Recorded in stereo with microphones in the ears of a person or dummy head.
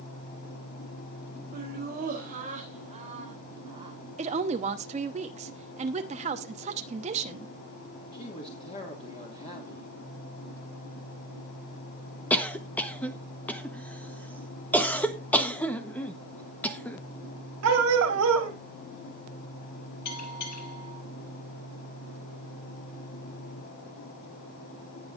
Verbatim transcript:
It only wants three weeks, and with the house in such a condition. He was terribly unhappy.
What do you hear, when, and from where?
1.5 s laughter: 50° right (ahead or behind), 3.5 m; by 4.0 s 25° right (ahead or behind), 3 m
4.2 s a woman speaking: 35° right (ahead or behind), 0.9 m
8.1 s a man speaking: 30° left (ahead or behind), 2 m
12.3 s a cough: 5° left (ahead or behind), 0.9 m
17.6 s a dog barking: 70° right (ahead or behind), 3 m
20.1 s a bell: 60° left (ahead or behind), 9.5 m